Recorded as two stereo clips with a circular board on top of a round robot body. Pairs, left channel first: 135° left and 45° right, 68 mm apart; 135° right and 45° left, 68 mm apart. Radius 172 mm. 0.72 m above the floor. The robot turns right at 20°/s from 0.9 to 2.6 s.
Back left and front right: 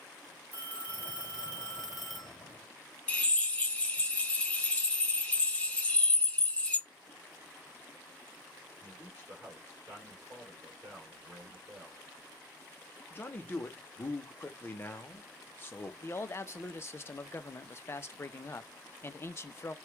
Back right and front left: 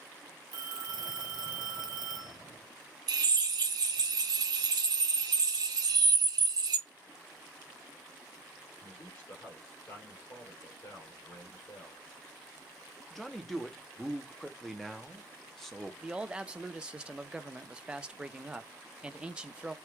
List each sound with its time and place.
0.5 s a phone ringing: 20° left, 0.8 m; by 2.4 s 50° left, 0.8 m
3.1 s a drill: 65° left, 0.6 m
8.8 s a man speaking: 90° right, 3 m
13.1 s a man speaking: 140° left, 0.9 m
16.0 s a man speaking: 115° left, 0.7 m